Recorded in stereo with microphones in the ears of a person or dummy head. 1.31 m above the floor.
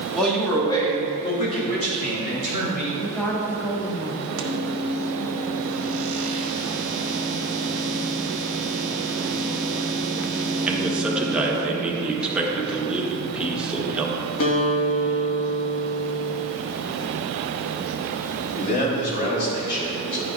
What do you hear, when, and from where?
0.1 s a man speaking: centre (ahead or behind), 2 m; by 2.9 s 60° left (ahead or behind), 4 m
3.0 s a woman speaking: 15° left (ahead or behind), 0.8 m
4.4 s a microwave: 75° right (ahead or behind), 1.4 m
10.7 s a man speaking: 5° right (ahead or behind), 1.5 m
14.4 s a guitar: 70° left (ahead or behind), 1.4 m
18.6 s a man speaking: 50° left (ahead or behind), 2.5 m